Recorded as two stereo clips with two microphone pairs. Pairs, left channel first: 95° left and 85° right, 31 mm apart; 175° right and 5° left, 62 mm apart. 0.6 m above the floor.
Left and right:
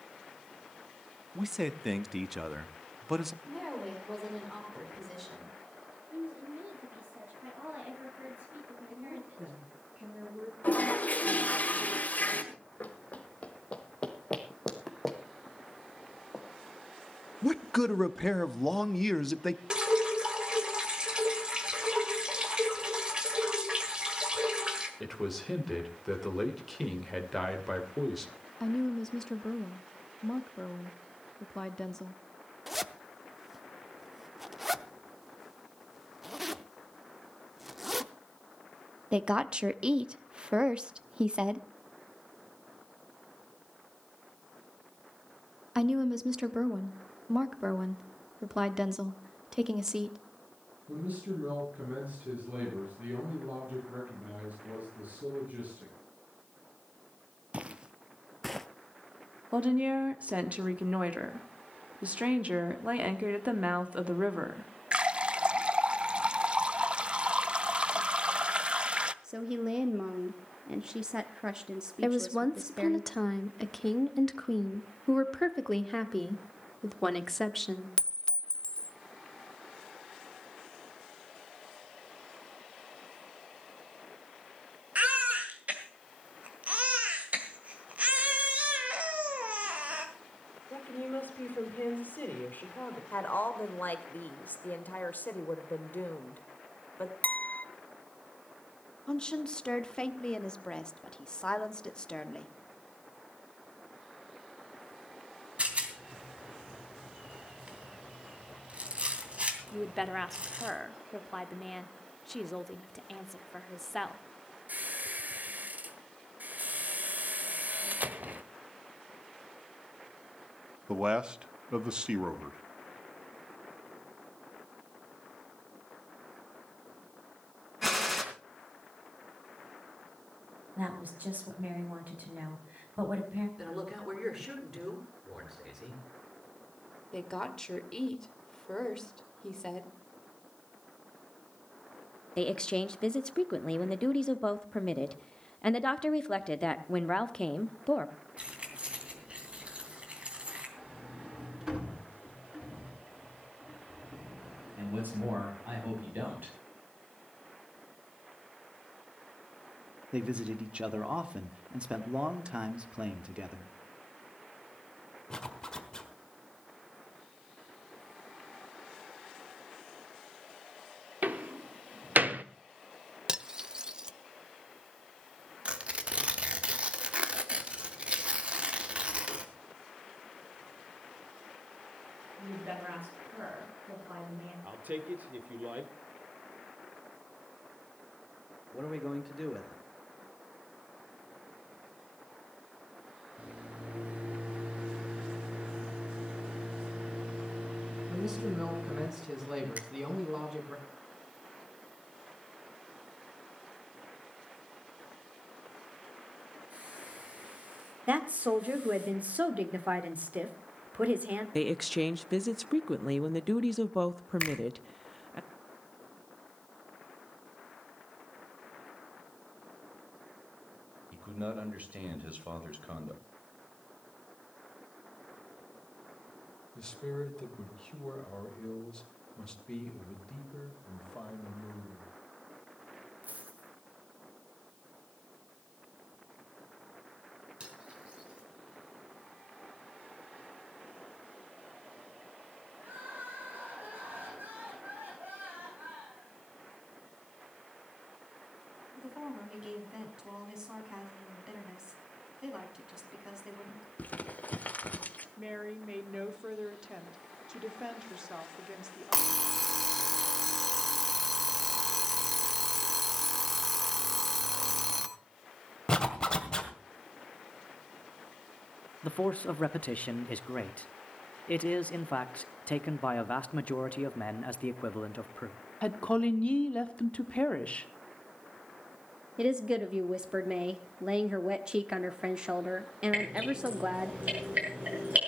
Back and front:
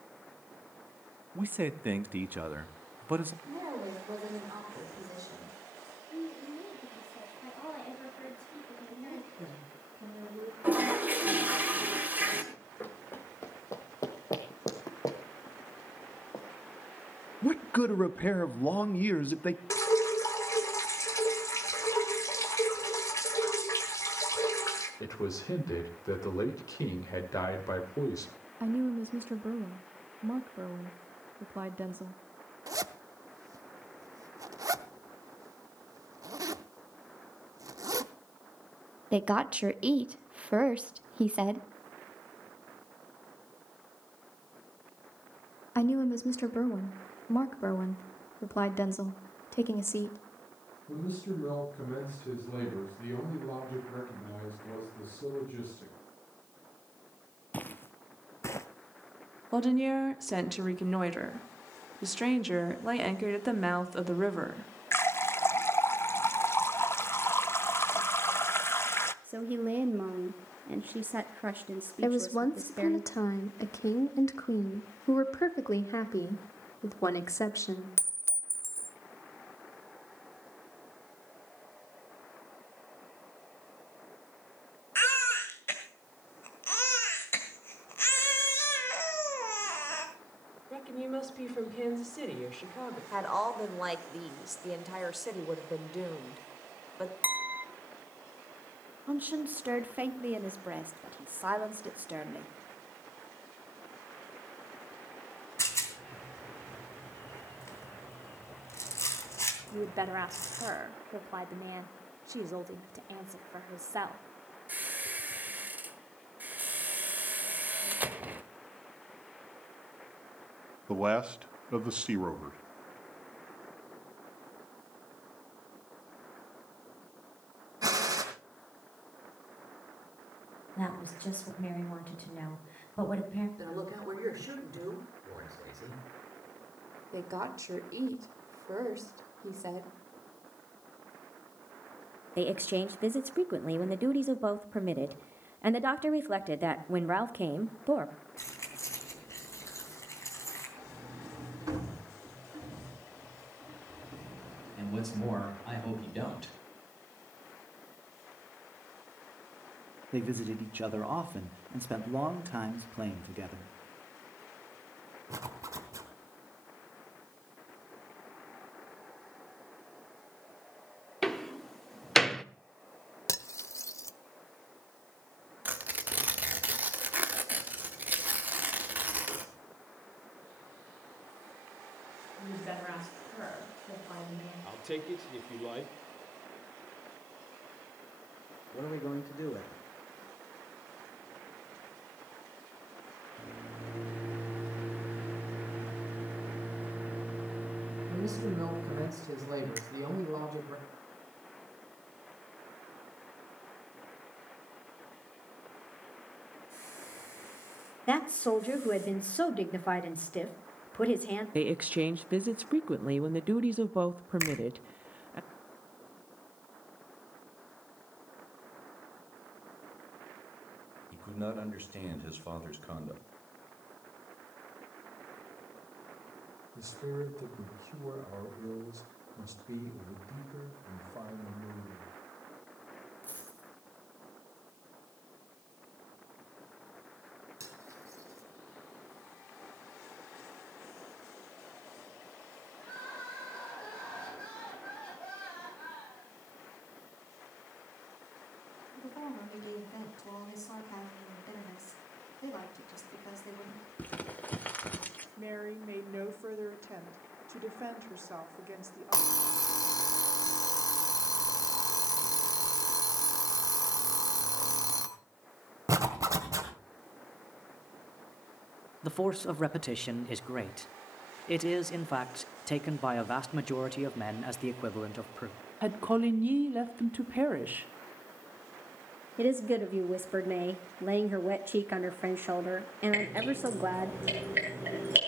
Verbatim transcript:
We say things to each other, but it's... Meredith was in an awkward position. You need to be such by all I ever heard speak of my parenthood. Can the word... What good are a pair of long ears if they... It was hinted that the late king had died by poison. I knew him as Mister Berwin. Mark Berwin, replied Denzel. They got your eat first, he said. I knew him as Mister Berwin. Mark Berwin, replied Denzel, taking a seat. When Mister Milk commenced his labors, the only logic recognized was the syllogistic. Laudonnière sent to reconnoiter. The stranger lay anchored at the mouth of the river. So he lay and moaned, and she sat crushed and speechless. There was once upon a time a king and queen who were perfectly happy, with one exception. Reckon you must be from Kansas City or Chicago. Had all been like these, the entire city would have been doomed. But conscience stirred faintly in his breast, but he silenced it sternly. You had better ask her, replied the man. She is old enough to answer for herself. The Last of the Sea Rovers. That was just what Mary wanted to know. But what apparently... Better look out where you're shooting to, warned Stacy. They got your eat first, he said. They exchanged visits frequently when the duties of both permitted, and the doctor reflected that when Ralph came, Thorpe. And what's more, I hope you don't. They visited each other often and spent long times playing together. You'd better ask her, replied the man. I'll take it if you like. What are we going to do with it? When Mister Milk commenced his labors, the only logic... Re- that soldier who had been so dignified and stiff put his hand... They exchanged visits frequently when the duties of both permitted. He could not understand his father's conduct. The spirit that would cure our ills must be of a deeper and finer mood. The former who gave vent to all his sarcasm and bitterness. They liked it just because they wouldn't. Mary made no further attempt to defend herself against the other. The force of repetition is great. It is, in fact, taken by a vast majority of men as the equivalent of proof. Had Coligny left them to perish? It is good of you, whispered May, laying her wet cheek on her friend's shoulder, and I'm ever so glad...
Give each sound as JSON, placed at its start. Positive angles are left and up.
{"t": 1.4, "sound": "a man speaking", "azimuth_deg": -10, "distance_m": 0.7}
{"t": 3.4, "sound": "a woman speaking", "azimuth_deg": 0, "distance_m": 5.0}
{"t": 6.1, "sound": "a woman speaking", "azimuth_deg": -105, "distance_m": 10.0}
{"t": 8.9, "sound": "a woman speaking", "azimuth_deg": -40, "distance_m": 6.0}
{"t": 10.6, "sound": "a toilet flushing", "azimuth_deg": 65, "distance_m": 2.0}
{"t": 12.5, "sound": "running footsteps", "azimuth_deg": 120, "distance_m": 1.8}
{"t": 17.4, "sound": "a man speaking", "azimuth_deg": 165, "distance_m": 0.6}
{"t": 19.7, "sound": "dripping", "azimuth_deg": -150, "distance_m": 2.0}
{"t": 25.0, "sound": "a man speaking", "azimuth_deg": -175, "distance_m": 2.0}
{"t": 28.6, "sound": "a woman speaking", "azimuth_deg": 30, "distance_m": 0.7}
{"t": 32.7, "sound": "a zipper", "azimuth_deg": 0, "distance_m": 0.6}
{"t": 39.1, "sound": "a woman speaking", "azimuth_deg": -50, "distance_m": 0.7}
{"t": 45.8, "sound": "a woman speaking", "azimuth_deg": -155, "distance_m": 1.2}
{"t": 50.9, "sound": "a man speaking", "azimuth_deg": -115, "distance_m": 8.5}
{"t": 57.5, "sound": "footsteps", "azimuth_deg": -115, "distance_m": 0.9}
{"t": 59.5, "sound": "a woman speaking", "azimuth_deg": -80, "distance_m": 1.5}
{"t": 64.9, "sound": "a running tap", "azimuth_deg": -135, "distance_m": 0.5}
{"t": 69.2, "sound": "a woman speaking", "azimuth_deg": -35, "distance_m": 0.9}
{"t": 72.0, "sound": "a woman speaking", "azimuth_deg": 175, "distance_m": 1.1}
{"t": 78.0, "sound": "a clink", "azimuth_deg": 150, "distance_m": 0.6}
{"t": 85.0, "sound": "a baby crying", "azimuth_deg": -125, "distance_m": 2.0}
{"t": 90.7, "sound": "a woman speaking", "azimuth_deg": 100, "distance_m": 3.0}
{"t": 93.1, "sound": "a woman speaking", "azimuth_deg": 90, "distance_m": 2.0}
{"t": 97.2, "sound": "a clink", "azimuth_deg": 60, "distance_m": 0.7}
{"t": 99.1, "sound": "a woman speaking", "azimuth_deg": 50, "distance_m": 1.2}
{"t": 105.6, "sound": "a rattle", "azimuth_deg": -135, "distance_m": 2.5}
{"t": 109.7, "sound": "a woman speaking", "azimuth_deg": 10, "distance_m": 1.2}
{"t": 114.7, "sound": "a squeak", "azimuth_deg": -60, "distance_m": 0.9}
{"t": 120.9, "sound": "a man speaking", "azimuth_deg": -55, "distance_m": 0.8}
{"t": 127.8, "sound": "a gunshot", "azimuth_deg": 0, "distance_m": 3.5}
{"t": 130.8, "sound": "a woman speaking", "azimuth_deg": -115, "distance_m": 4.5}
{"t": 133.6, "sound": "a man speaking", "azimuth_deg": -20, "distance_m": 7.5}
{"t": 137.1, "sound": "a woman speaking", "azimuth_deg": 20, "distance_m": 2.0}
{"t": 142.4, "sound": "a woman speaking", "azimuth_deg": 40, "distance_m": 1.0}
{"t": 148.4, "sound": "keys jangling", "azimuth_deg": -140, "distance_m": 3.0}
{"t": 150.8, "sound": "a sliding door", "azimuth_deg": -20, "distance_m": 7.5}
{"t": 154.8, "sound": "a man speaking", "azimuth_deg": -90, "distance_m": 5.5}
{"t": 160.1, "sound": "a man speaking", "azimuth_deg": -45, "distance_m": 1.4}
{"t": 165.3, "sound": "a zipper", "azimuth_deg": 25, "distance_m": 1.7}
{"t": 171.2, "sound": "a door slam", "azimuth_deg": -90, "distance_m": 0.9}
{"t": 173.3, "sound": "cutlery clinking", "azimuth_deg": -150, "distance_m": 0.6}
{"t": 175.7, "sound": "tearing paper", "azimuth_deg": -50, "distance_m": 1.5}
{"t": 182.4, "sound": "a woman speaking", "azimuth_deg": -90, "distance_m": 10.0}
{"t": 184.6, "sound": "a man speaking", "azimuth_deg": -80, "distance_m": 2.0}
{"t": 188.7, "sound": "a man speaking", "azimuth_deg": 180, "distance_m": 2.0}
{"t": 193.4, "sound": "a microwave", "azimuth_deg": -55, "distance_m": 0.8}
{"t": 198.1, "sound": "a man speaking", "azimuth_deg": -15, "distance_m": 5.5}
{"t": 199.8, "sound": "a finger snap", "azimuth_deg": -50, "distance_m": 1.4}
{"t": 206.7, "sound": "a squeak", "azimuth_deg": -125, "distance_m": 9.5}
{"t": 208.1, "sound": "a woman speaking", "azimuth_deg": -110, "distance_m": 1.6}
{"t": 211.6, "sound": "a woman speaking", "azimuth_deg": 10, "distance_m": 0.6}
{"t": 214.4, "sound": "a finger snap", "azimuth_deg": 45, "distance_m": 2.5}
{"t": 221.1, "sound": "a man speaking", "azimuth_deg": -50, "distance_m": 2.5}
{"t": 226.8, "sound": "a man speaking", "azimuth_deg": 25, "distance_m": 2.5}
{"t": 233.2, "sound": "a dropped coin", "azimuth_deg": -120, "distance_m": 4.5}
{"t": 237.6, "sound": "cutlery clinking", "azimuth_deg": -30, "distance_m": 4.5}
{"t": 242.8, "sound": "crying", "azimuth_deg": -100, "distance_m": 9.0}
{"t": 249.0, "sound": "a woman speaking", "azimuth_deg": -155, "distance_m": 4.5}
{"t": 254.0, "sound": "crumpling", "azimuth_deg": 125, "distance_m": 1.2}
{"t": 255.4, "sound": "a woman speaking", "azimuth_deg": -25, "distance_m": 1.9}
{"t": 259.1, "sound": "an alarm clock", "azimuth_deg": 175, "distance_m": 0.8}
{"t": 265.9, "sound": "a zipper", "azimuth_deg": 30, "distance_m": 1.9}
{"t": 269.0, "sound": "a man speaking", "azimuth_deg": 105, "distance_m": 0.9}
{"t": 275.8, "sound": "a woman speaking", "azimuth_deg": 55, "distance_m": 1.1}
{"t": 279.4, "sound": "a woman speaking", "azimuth_deg": -35, "distance_m": 0.8}
{"t": 283.1, "sound": "dripping", "azimuth_deg": -50, "distance_m": 7.0}